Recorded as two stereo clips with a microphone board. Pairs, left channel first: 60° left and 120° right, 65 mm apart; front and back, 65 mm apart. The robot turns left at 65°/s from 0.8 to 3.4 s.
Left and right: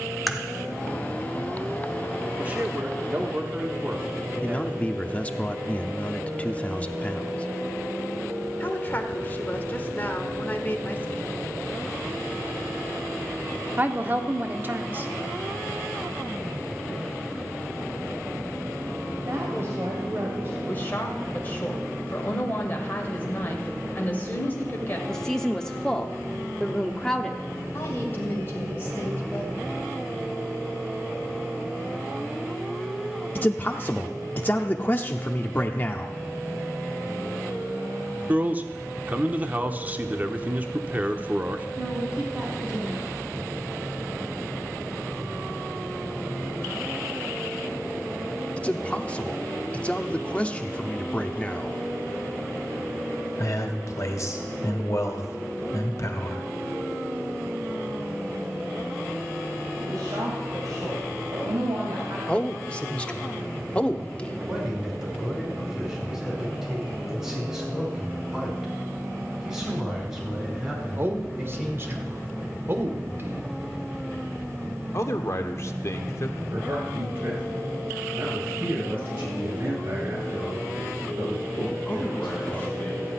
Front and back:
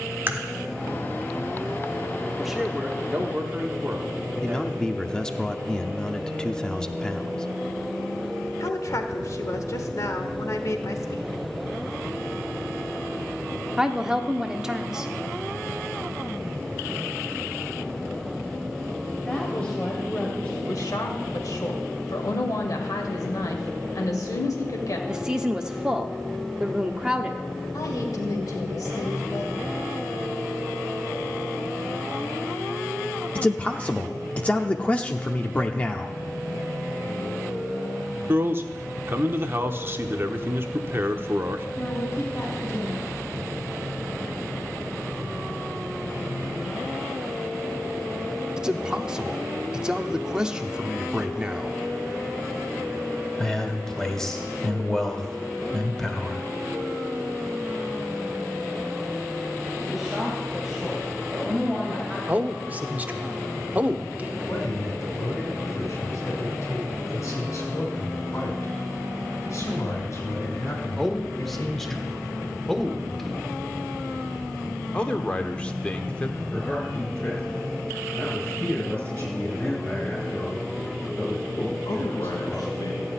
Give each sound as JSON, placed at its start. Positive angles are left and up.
{"t": 0.3, "sound": "a crack", "azimuth_deg": 145, "distance_m": 1.3}
{"t": 2.4, "sound": "a man speaking", "azimuth_deg": -90, "distance_m": 1.3}
{"t": 4.4, "sound": "a man speaking", "azimuth_deg": 55, "distance_m": 0.7}
{"t": 8.6, "sound": "a woman speaking", "azimuth_deg": 5, "distance_m": 1.5}
{"t": 13.8, "sound": "a woman speaking", "azimuth_deg": -110, "distance_m": 0.9}
{"t": 19.2, "sound": "a woman speaking", "azimuth_deg": -70, "distance_m": 1.8}
{"t": 20.6, "sound": "a woman speaking", "azimuth_deg": 0, "distance_m": 2.0}
{"t": 25.1, "sound": "a woman speaking", "azimuth_deg": 125, "distance_m": 0.7}
{"t": 27.7, "sound": "a woman speaking", "azimuth_deg": 5, "distance_m": 3.0}
{"t": 33.4, "sound": "a man speaking", "azimuth_deg": 40, "distance_m": 0.7}
{"t": 38.3, "sound": "a man speaking", "azimuth_deg": -165, "distance_m": 0.9}
{"t": 41.8, "sound": "a woman speaking", "azimuth_deg": -50, "distance_m": 4.0}
{"t": 48.6, "sound": "a man speaking", "azimuth_deg": 115, "distance_m": 0.8}
{"t": 53.4, "sound": "a man speaking", "azimuth_deg": 80, "distance_m": 2.0}
{"t": 59.8, "sound": "a woman speaking", "azimuth_deg": -95, "distance_m": 3.0}
{"t": 62.3, "sound": "a man speaking", "azimuth_deg": 125, "distance_m": 1.0}
{"t": 64.5, "sound": "a man speaking", "azimuth_deg": -40, "distance_m": 5.0}
{"t": 71.0, "sound": "a man speaking", "azimuth_deg": -85, "distance_m": 1.7}
{"t": 74.9, "sound": "a man speaking", "azimuth_deg": 65, "distance_m": 1.0}
{"t": 76.5, "sound": "a man speaking", "azimuth_deg": -70, "distance_m": 7.5}
{"t": 81.8, "sound": "a man speaking", "azimuth_deg": -10, "distance_m": 3.5}